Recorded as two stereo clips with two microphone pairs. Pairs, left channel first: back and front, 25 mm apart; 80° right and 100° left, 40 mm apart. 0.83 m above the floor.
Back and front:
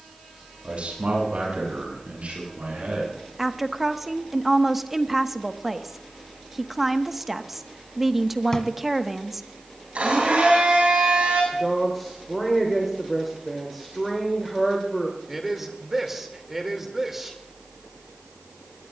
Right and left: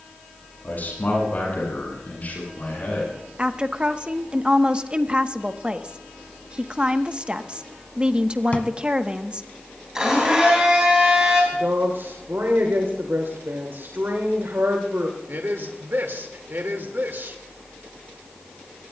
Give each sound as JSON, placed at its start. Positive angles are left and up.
{"t": 0.6, "sound": "a man speaking", "azimuth_deg": -35, "distance_m": 7.5}
{"t": 3.4, "sound": "a woman speaking", "azimuth_deg": 70, "distance_m": 0.9}
{"t": 8.5, "sound": "a drawer", "azimuth_deg": -125, "distance_m": 1.4}
{"t": 9.9, "sound": "a blender", "azimuth_deg": 25, "distance_m": 8.5}
{"t": 11.5, "sound": "a woman speaking", "azimuth_deg": 90, "distance_m": 3.0}
{"t": 15.3, "sound": "a man speaking", "azimuth_deg": 75, "distance_m": 2.0}